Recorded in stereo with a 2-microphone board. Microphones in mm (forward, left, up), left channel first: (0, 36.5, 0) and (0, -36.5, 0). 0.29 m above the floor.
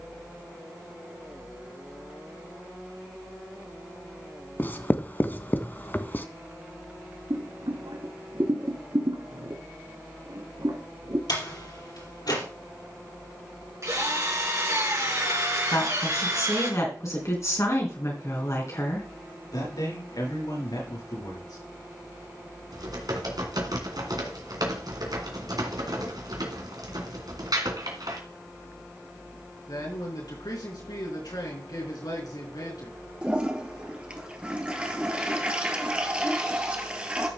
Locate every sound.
4.6 s writing: 25° left (ahead or behind), 0.6 m
7.3 s boiling: 70° right (ahead or behind), 2 m
11.3 s a door slam: 70° left (ahead or behind), 5 m
13.8 s a drill: 50° right (ahead or behind), 4 m
15.7 s a woman speaking: 45° left (ahead or behind), 4 m
19.5 s a man speaking: 70° left (ahead or behind), 6.5 m
22.7 s typing on a keyboard: 65° right (ahead or behind), 2.5 m
29.7 s a man speaking: 70° left (ahead or behind), 4.5 m
33.2 s a toilet flushing: 15° right (ahead or behind), 1.5 m